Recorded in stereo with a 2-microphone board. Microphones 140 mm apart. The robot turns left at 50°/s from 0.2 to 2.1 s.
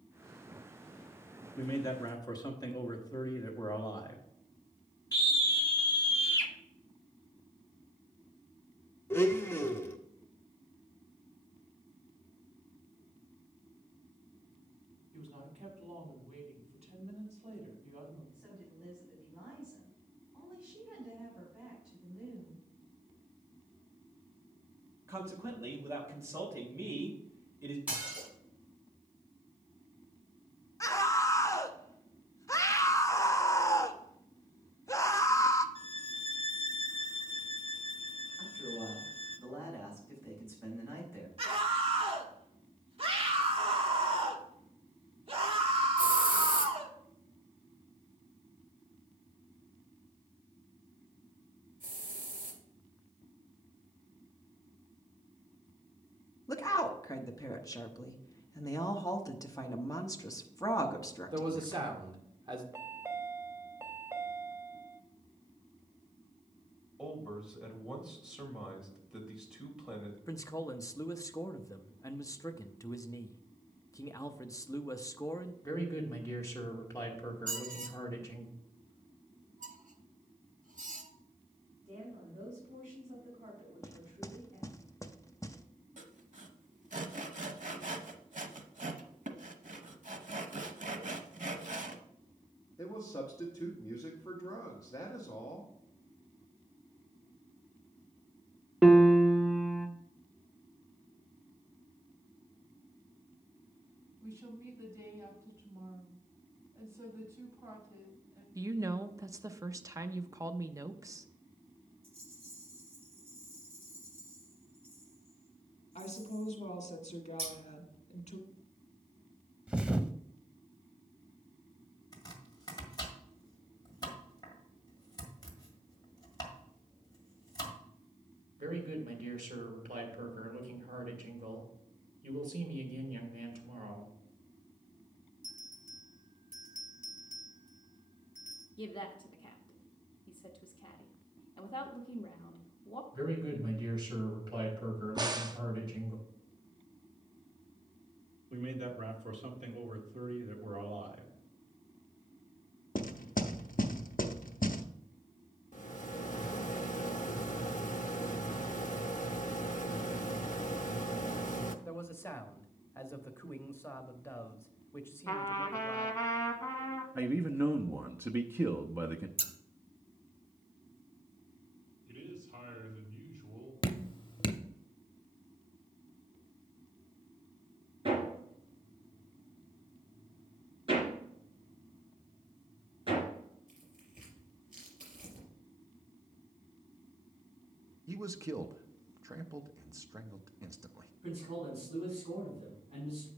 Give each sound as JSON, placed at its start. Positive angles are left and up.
{"t": 1.6, "sound": "a man speaking", "side_deg": 20, "distance_m": 1.2}
{"t": 5.1, "sound": "a scream", "side_deg": 25, "distance_m": 1.7}
{"t": 9.1, "sound": "a blender", "side_deg": 15, "distance_m": 0.8}
{"t": 15.1, "sound": "a woman speaking", "side_deg": -50, "distance_m": 4.5}
{"t": 18.3, "sound": "a woman speaking", "side_deg": -5, "distance_m": 4.5}
{"t": 25.1, "sound": "a man speaking", "side_deg": -20, "distance_m": 3.0}
{"t": 27.9, "sound": "dishes clattering", "side_deg": -10, "distance_m": 4.0}
{"t": 30.8, "sound": "a scream", "side_deg": 20, "distance_m": 0.7}
{"t": 35.8, "sound": "a violin", "side_deg": 45, "distance_m": 1.1}
{"t": 38.4, "sound": "a man speaking", "side_deg": -15, "distance_m": 5.0}
{"t": 41.4, "sound": "a scream", "side_deg": -40, "distance_m": 1.4}
{"t": 46.0, "sound": "a hiss", "side_deg": 80, "distance_m": 0.9}
{"t": 51.8, "sound": "a hiss", "side_deg": -75, "distance_m": 2.0}
{"t": 56.5, "sound": "a woman speaking", "side_deg": 25, "distance_m": 0.9}
{"t": 61.3, "sound": "a man speaking", "side_deg": -35, "distance_m": 1.7}
{"t": 62.7, "sound": "a chime", "side_deg": -20, "distance_m": 0.5}
{"t": 67.0, "sound": "a man speaking", "side_deg": -5, "distance_m": 2.5}
{"t": 70.3, "sound": "a man speaking", "side_deg": 25, "distance_m": 0.7}
{"t": 75.6, "sound": "a man speaking", "side_deg": 20, "distance_m": 1.8}
{"t": 77.5, "sound": "a squeak", "side_deg": -65, "distance_m": 0.9}
{"t": 81.8, "sound": "a woman speaking", "side_deg": -50, "distance_m": 4.0}
{"t": 83.8, "sound": "knocking", "side_deg": 20, "distance_m": 0.5}
{"t": 86.0, "sound": "sawing", "side_deg": -65, "distance_m": 0.9}
{"t": 92.8, "sound": "a man speaking", "side_deg": 25, "distance_m": 1.2}
{"t": 98.8, "sound": "a piano", "side_deg": 0, "distance_m": 0.7}
{"t": 104.2, "sound": "a woman speaking", "side_deg": -20, "distance_m": 3.5}
{"t": 108.5, "sound": "a woman speaking", "side_deg": -20, "distance_m": 0.5}
{"t": 112.0, "sound": "a rattle", "side_deg": -40, "distance_m": 4.0}
{"t": 116.0, "sound": "a woman speaking", "side_deg": 55, "distance_m": 1.5}
{"t": 117.4, "sound": "scissors", "side_deg": -45, "distance_m": 2.5}
{"t": 119.7, "sound": "a thud", "side_deg": -10, "distance_m": 0.5}
{"t": 122.1, "sound": "chopping", "side_deg": 30, "distance_m": 1.8}
{"t": 128.6, "sound": "a man speaking", "side_deg": -75, "distance_m": 2.5}
{"t": 135.4, "sound": "a bell", "side_deg": -75, "distance_m": 2.0}
{"t": 138.8, "sound": "a woman speaking", "side_deg": 35, "distance_m": 0.8}
{"t": 143.1, "sound": "a man speaking", "side_deg": -30, "distance_m": 5.0}
{"t": 145.2, "sound": "a crack", "side_deg": -30, "distance_m": 0.6}
{"t": 148.5, "sound": "a man speaking", "side_deg": -55, "distance_m": 1.7}
{"t": 152.9, "sound": "knocking", "side_deg": 75, "distance_m": 0.6}
{"t": 155.7, "sound": "a rattle", "side_deg": 65, "distance_m": 0.6}
{"t": 161.8, "sound": "a man speaking", "side_deg": 15, "distance_m": 0.8}
{"t": 165.3, "sound": "a trumpet", "side_deg": 25, "distance_m": 1.4}
{"t": 167.2, "sound": "a man speaking", "side_deg": -15, "distance_m": 0.5}
{"t": 169.4, "sound": "scissors", "side_deg": -40, "distance_m": 0.7}
{"t": 172.1, "sound": "a man speaking", "side_deg": -70, "distance_m": 3.0}
{"t": 173.8, "sound": "dripping", "side_deg": 35, "distance_m": 0.5}
{"t": 178.1, "sound": "hammering", "side_deg": -40, "distance_m": 3.0}
{"t": 183.7, "sound": "tearing paper", "side_deg": -5, "distance_m": 4.5}
{"t": 188.1, "sound": "a man speaking", "side_deg": -20, "distance_m": 0.6}
{"t": 191.2, "sound": "a man speaking", "side_deg": -50, "distance_m": 4.5}